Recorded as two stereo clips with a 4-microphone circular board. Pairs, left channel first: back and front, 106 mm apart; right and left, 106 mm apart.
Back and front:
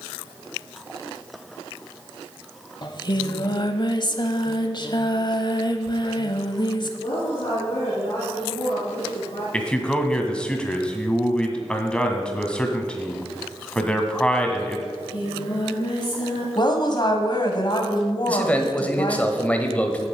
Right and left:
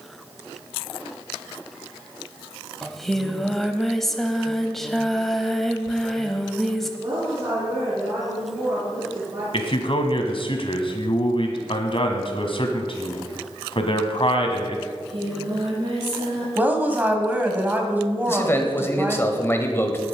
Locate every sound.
2.8 s singing: 175° right, 0.9 m
7.0 s a woman speaking: 145° left, 5 m
9.5 s a man speaking: 100° right, 1.8 m
14.9 s singing: 135° left, 4.5 m
16.6 s a woman speaking: 160° left, 2 m
18.3 s a man speaking: 120° right, 1.4 m